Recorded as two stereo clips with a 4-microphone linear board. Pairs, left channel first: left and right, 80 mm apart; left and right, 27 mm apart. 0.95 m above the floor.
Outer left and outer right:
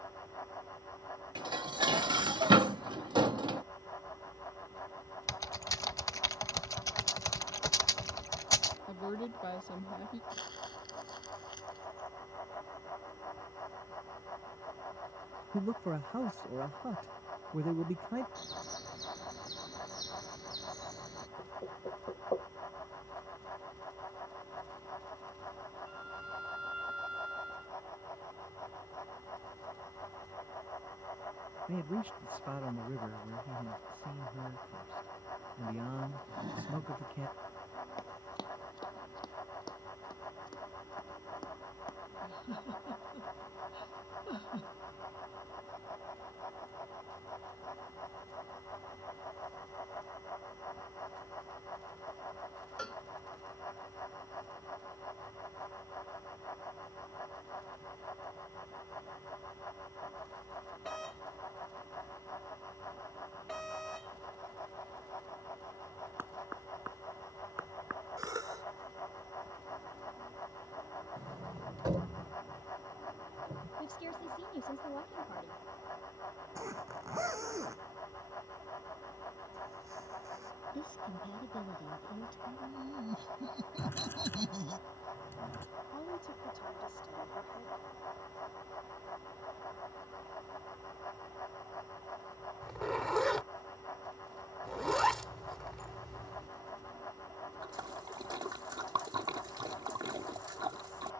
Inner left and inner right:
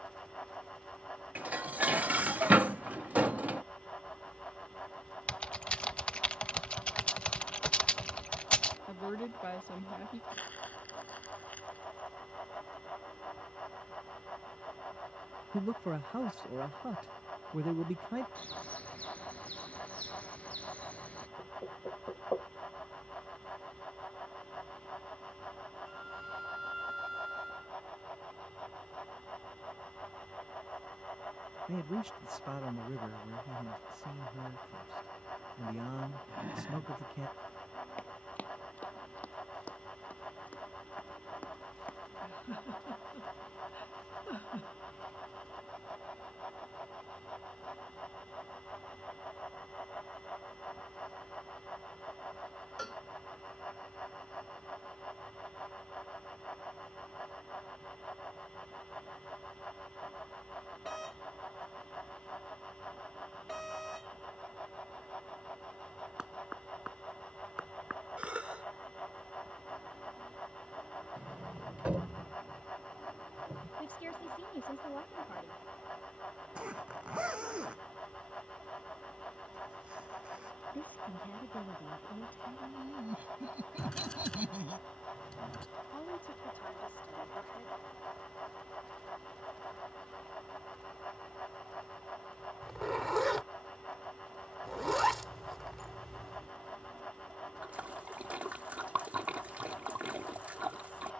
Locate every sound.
1.4 s dishes clattering: 70° right (ahead or behind)
5.3 s typing on a keyboard: 45° left (ahead or behind)
8.9 s a woman speaking: 65° left (ahead or behind)
10.3 s crumpling: 70° left (ahead or behind)
15.5 s a man speaking: 35° right (ahead or behind)
18.4 s a bird: 55° left (ahead or behind)
21.4 s knocking: 80° left
25.9 s a violin: 10° right (ahead or behind)
31.7 s a man speaking: 20° right (ahead or behind)
36.3 s a drawer: 65° right (ahead or behind)
38.0 s running footsteps: 55° left (ahead or behind); by 42.0 s 70° left (ahead or behind)
42.2 s a giggle: 80° left
52.8 s a cowbell: 10° left (ahead or behind)
60.9 s a doorbell: 5° left (ahead or behind)
66.2 s knocking: 30° right (ahead or behind)
68.2 s a cough: 50° right (ahead or behind)
71.2 s a sliding door: 55° right (ahead or behind)
73.8 s a woman speaking: 65° left (ahead or behind)
76.5 s a zipper: 40° right (ahead or behind)
80.7 s a woman speaking: 70° left (ahead or behind)
82.5 s laughter: 65° right (ahead or behind)
83.8 s a drawer: 30° left (ahead or behind)
85.9 s a woman speaking: 75° left (ahead or behind)
92.6 s a zipper: 5° left (ahead or behind)
97.6 s a splash: 65° right (ahead or behind)